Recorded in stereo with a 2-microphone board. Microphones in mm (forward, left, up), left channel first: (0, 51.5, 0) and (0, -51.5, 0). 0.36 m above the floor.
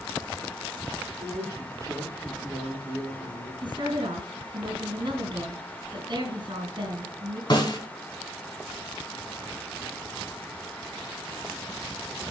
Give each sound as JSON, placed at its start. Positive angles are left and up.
{"t": 1.2, "sound": "a woman speaking", "side_deg": -35, "distance_m": 4.0}
{"t": 3.6, "sound": "a woman speaking", "side_deg": -45, "distance_m": 4.0}
{"t": 7.5, "sound": "a snare drum", "side_deg": 45, "distance_m": 2.0}